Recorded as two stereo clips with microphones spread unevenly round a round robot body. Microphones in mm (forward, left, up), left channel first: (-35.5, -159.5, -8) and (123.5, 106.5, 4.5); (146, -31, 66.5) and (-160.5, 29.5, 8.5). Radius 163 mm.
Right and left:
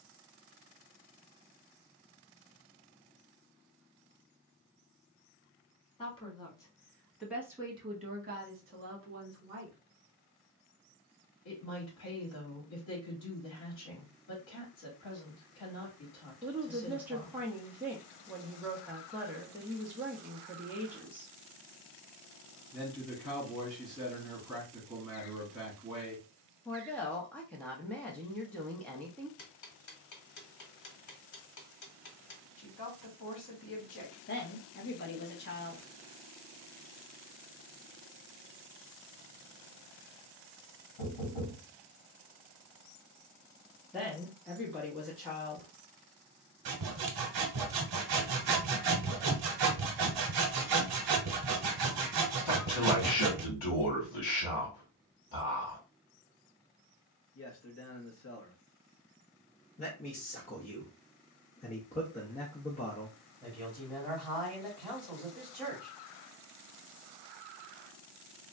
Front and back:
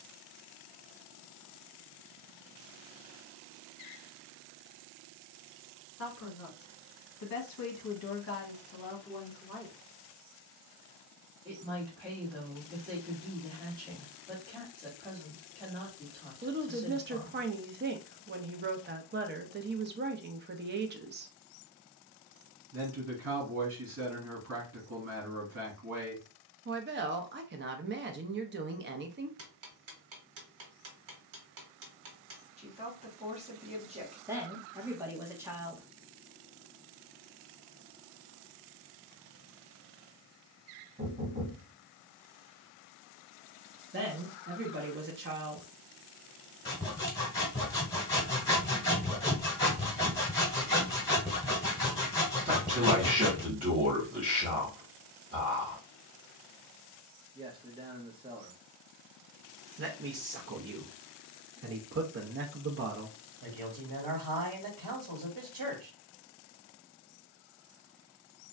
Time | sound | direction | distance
6.0 | a woman speaking | 55° right | 1.5 m
11.4 | a woman speaking | 110° right | 1.4 m
16.4 | a woman speaking | 145° left | 0.5 m
22.7 | a man speaking | 150° left | 1.7 m
26.6 | a woman speaking | 160° left | 0.6 m
29.4 | ticking | 155° right | 1.0 m
32.6 | a woman speaking | 130° right | 1.6 m
34.3 | a woman speaking | 135° right | 0.8 m
41.0 | knocking | 125° right | 1.5 m
43.9 | a woman speaking | 150° left | 0.9 m
46.6 | sawing | 65° left | 0.9 m
52.5 | a man speaking | 135° right | 1.5 m
57.4 | a man speaking | 135° right | 0.9 m
59.8 | a man speaking | straight behind | 0.7 m
63.4 | a man speaking | 150° left | 1.3 m